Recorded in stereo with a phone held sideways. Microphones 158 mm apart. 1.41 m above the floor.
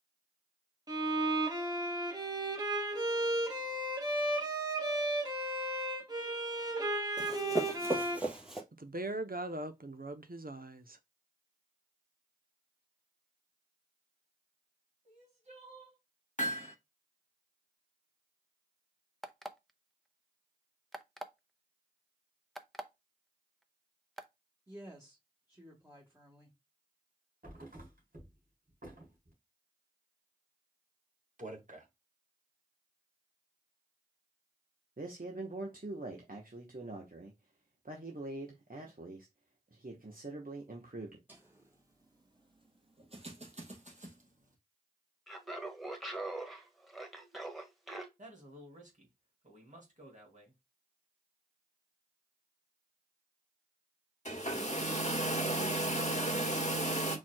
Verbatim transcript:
The bear got up and rubbed his eyes. Yes, she replied firmly. Puerca. This he had been born too late, actually, to inaugurate, but he believed, at least, that he had considerably improved it. You better watch out. I can tell him dead. That is a little risky, but we must go that way.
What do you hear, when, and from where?
0.9 s a violin: 25° right (ahead or behind), 1.2 m
7.2 s running footsteps: 25° right (ahead or behind), 1.5 m; by 8.6 s centre (ahead or behind), 1.6 m
8.7 s a woman speaking: 65° right (ahead or behind), 0.7 m
15.1 s crying: 50° right (ahead or behind), 2 m
16.4 s hammering: 50° left (ahead or behind), 1.1 m
19.2 s an alarm clock: centre (ahead or behind), 0.6 m
24.7 s a woman speaking: 15° right (ahead or behind), 1.3 m
27.4 s a thud: 70° right (ahead or behind), 3.5 m
31.4 s a man speaking: 55° right (ahead or behind), 1.5 m
35.0 s a man speaking: 65° right (ahead or behind), 1.0 m
41.3 s footsteps: 10° right (ahead or behind), 2.5 m; by 44.5 s 55° right (ahead or behind), 2.5 m
45.3 s laughter: centre (ahead or behind), 1.5 m
48.2 s a man speaking: 55° right (ahead or behind), 2.5 m
54.2 s a hair dryer: 50° left (ahead or behind), 1.3 m